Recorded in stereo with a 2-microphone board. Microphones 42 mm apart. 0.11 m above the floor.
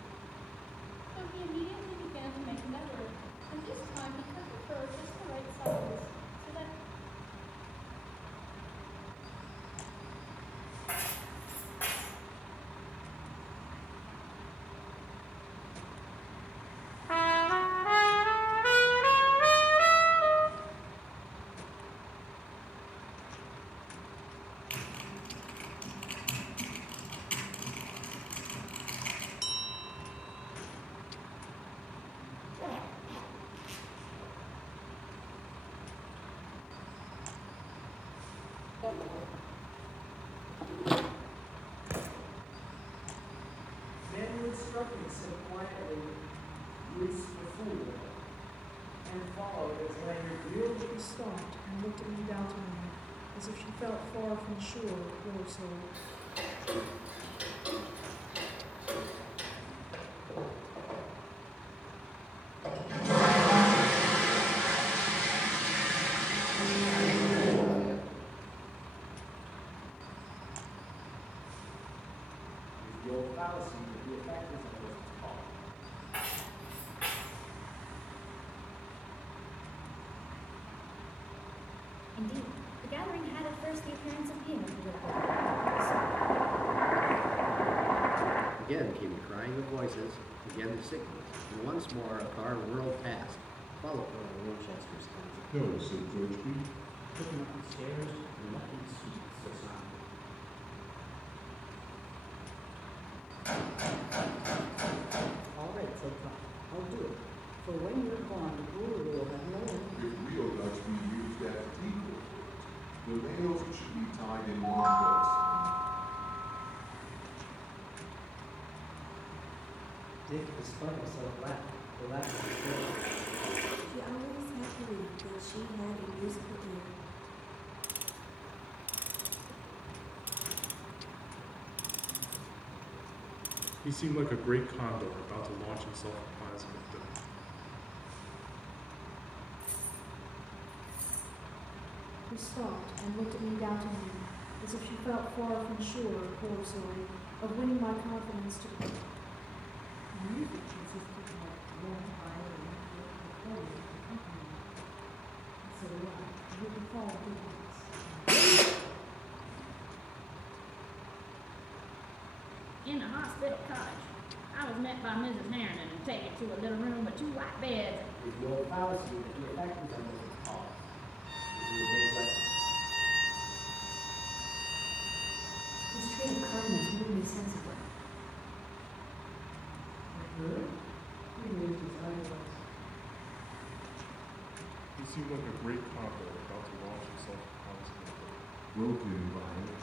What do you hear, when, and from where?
1.1 s a woman speaking: 50° left (ahead or behind), 3 m
5.7 s a pop: 65° left (ahead or behind), 1.4 m
10.9 s keys jangling: 55° left (ahead or behind), 4 m
17.1 s a trumpet: 50° left (ahead or behind), 1.0 m
24.7 s typing on a keyboard: 40° left (ahead or behind), 2 m
29.4 s a bell: 5° right (ahead or behind), 1.1 m
32.6 s a zipper: centre (ahead or behind), 2.5 m
38.8 s a drawer: 10° left (ahead or behind), 0.8 m
41.9 s an explosion: 80° right, 1.2 m
44.0 s a woman speaking: 80° left, 7 m
50.9 s a woman speaking: centre (ahead or behind), 1.3 m
55.9 s ticking: 25° right (ahead or behind), 4 m
59.9 s a toilet flushing: 40° left (ahead or behind), 4.5 m
66.5 s a microwave: 30° left (ahead or behind), 1.7 m
72.8 s a man speaking: 70° left (ahead or behind), 6.5 m
76.1 s keys jangling: 40° left (ahead or behind), 6.5 m
82.2 s a woman speaking: 40° left (ahead or behind), 2 m
84.9 s boiling: 55° left (ahead or behind), 2.5 m
88.6 s a man speaking: 20° right (ahead or behind), 1.2 m
94.1 s a man speaking: 55° left (ahead or behind), 2.5 m
95.5 s a man speaking: 10° left (ahead or behind), 1.9 m
97.0 s a man speaking: 15° left (ahead or behind), 2.5 m
103.5 s a gunshot: 40° left (ahead or behind), 1.7 m
105.6 s a woman speaking: 55° right (ahead or behind), 2 m
110.0 s a man speaking: 60° left (ahead or behind), 4.5 m
114.6 s a chime: 15° right (ahead or behind), 4.5 m
120.3 s a man speaking: 10° left (ahead or behind), 5.5 m
122.2 s a running tap: 60° left (ahead or behind), 4 m
123.9 s a woman speaking: 60° left (ahead or behind), 3 m
127.8 s ticking: 60° right (ahead or behind), 0.6 m
133.8 s a man speaking: 15° left (ahead or behind), 1.2 m
139.6 s keys jangling: 30° left (ahead or behind), 1.6 m
142.3 s a woman speaking: 55° left (ahead or behind), 2.5 m
148.8 s a crack: 25° left (ahead or behind), 1.1 m
150.1 s a woman speaking: 40° right (ahead or behind), 2.0 m
155.6 s a woman speaking: 65° left (ahead or behind), 2.5 m
158.3 s a drill: 50° left (ahead or behind), 1.4 m
162.8 s a woman speaking: 25° right (ahead or behind), 1.2 m
168.2 s a man speaking: 60° left (ahead or behind), 5.5 m
171.3 s a violin: 5° left (ahead or behind), 3.5 m
175.9 s a woman speaking: 45° left (ahead or behind), 4.5 m
180.1 s a woman speaking: 40° left (ahead or behind), 4 m
185.0 s a man speaking: 45° left (ahead or behind), 1.5 m
188.7 s a man speaking: 65° right (ahead or behind), 3 m